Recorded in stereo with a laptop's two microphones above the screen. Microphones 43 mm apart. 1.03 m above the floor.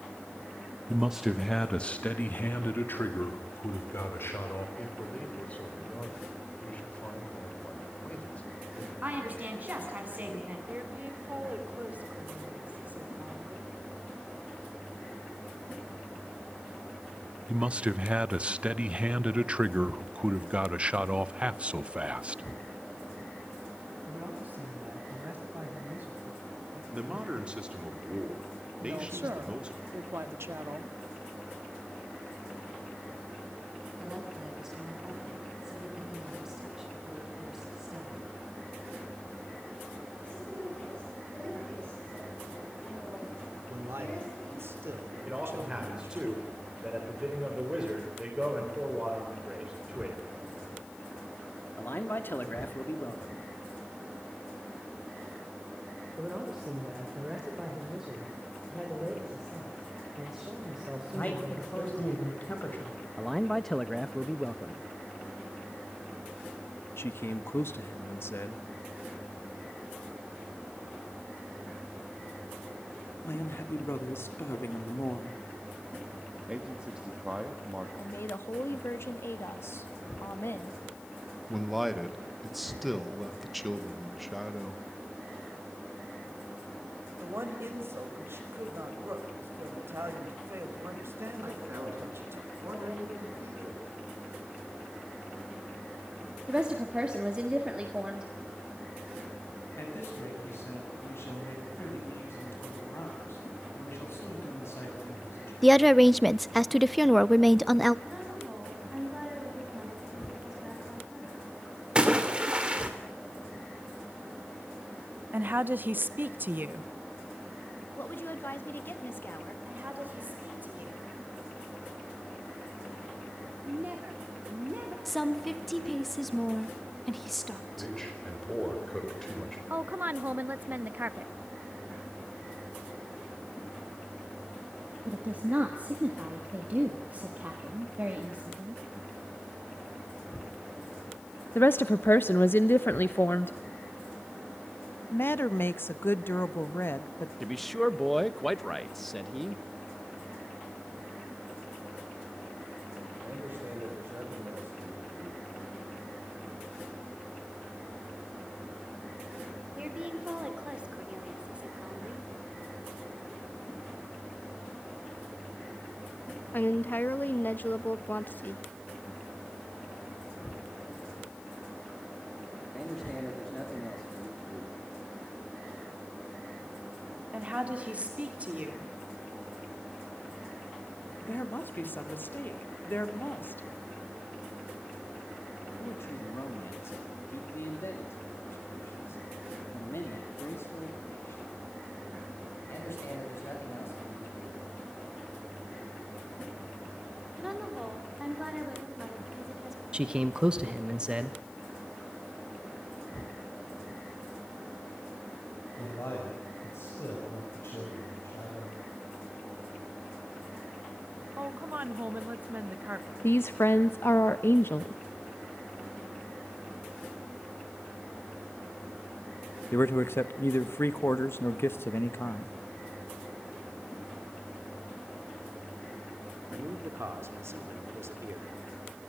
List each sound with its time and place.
0.9 s a man speaking: 25° right (ahead or behind), 1.3 m; by 4.7 s 70° left (ahead or behind), 5 m
4.8 s a man speaking: 30° left (ahead or behind), 5 m
9.0 s a woman speaking: 40° right (ahead or behind), 8 m
10.7 s a woman speaking: 40° right (ahead or behind), 3.5 m
17.5 s a man speaking: 25° right (ahead or behind), 0.6 m
24.1 s a man speaking: 45° right (ahead or behind), 9 m
26.9 s a man speaking: 25° right (ahead or behind), 2.5 m
28.8 s a woman speaking: 80° right, 1.8 m
34.0 s a woman speaking: 15° right (ahead or behind), 6.5 m
40.2 s a woman speaking: 35° left (ahead or behind), 9.5 m
43.7 s a man speaking: 70° right (ahead or behind), 4.5 m
45.2 s a man speaking: 20° right (ahead or behind), 3 m
51.8 s a man speaking: 55° left (ahead or behind), 2.5 m
56.2 s a man speaking: 10° right (ahead or behind), 4 m
61.1 s a man speaking: 40° left (ahead or behind), 6 m
63.2 s a man speaking: 10° left (ahead or behind), 0.8 m
67.0 s a man speaking: 70° left (ahead or behind), 1.2 m
73.2 s a man speaking: 75° left (ahead or behind), 2 m
76.5 s a man speaking: 20° right (ahead or behind), 1.2 m
78.0 s a woman speaking: 75° left (ahead or behind), 1.7 m
81.5 s a man speaking: centre (ahead or behind), 1.3 m
87.2 s a woman speaking: 70° right (ahead or behind), 5 m
91.4 s a man speaking: 70° right (ahead or behind), 9.5 m
96.5 s a woman speaking: 20° right (ahead or behind), 1.6 m
99.8 s a man speaking: 75° left (ahead or behind), 7.5 m
105.6 s a woman speaking: centre (ahead or behind), 0.5 m
108.0 s a woman speaking: 15° right (ahead or behind), 6.5 m
112.0 s a splash: 25° right (ahead or behind), 3 m
115.3 s a woman speaking: 50° right (ahead or behind), 0.8 m
118.0 s a woman speaking: 55° left (ahead or behind), 1.9 m
119.7 s a woman speaking: 45° right (ahead or behind), 4.5 m
123.7 s a woman speaking: 45° right (ahead or behind), 3 m
125.0 s a woman speaking: 5° left (ahead or behind), 1.7 m
127.8 s a man speaking: 15° left (ahead or behind), 5 m
129.7 s a woman speaking: 45° right (ahead or behind), 1.0 m
135.1 s a woman speaking: 40° right (ahead or behind), 1.7 m
141.6 s a woman speaking: 60° left (ahead or behind), 0.7 m
145.1 s a woman speaking: 60° left (ahead or behind), 0.9 m
147.4 s a man speaking: 5° left (ahead or behind), 1.0 m
153.2 s a man speaking: 55° right (ahead or behind), 5 m
159.8 s a woman speaking: 25° right (ahead or behind), 3.5 m
166.5 s a woman speaking: 45° left (ahead or behind), 0.9 m
172.7 s a man speaking: 10° left (ahead or behind), 2.5 m
177.3 s a woman speaking: 30° right (ahead or behind), 3.5 m
181.2 s a woman speaking: 50° left (ahead or behind), 2 m
185.8 s a man speaking: 75° left (ahead or behind), 2.5 m
192.7 s a man speaking: 75° left (ahead or behind), 7.5 m
197.4 s a woman speaking: 10° right (ahead or behind), 3.5 m
199.9 s a man speaking: 25° right (ahead or behind), 1.4 m
205.8 s a man speaking: 85° left, 6 m
211.4 s a woman speaking: 40° right (ahead or behind), 1.0 m
213.2 s a woman speaking: 70° left (ahead or behind), 0.7 m
219.7 s a man speaking: 70° left (ahead or behind), 1.1 m
226.5 s a man speaking: 80° right, 2.5 m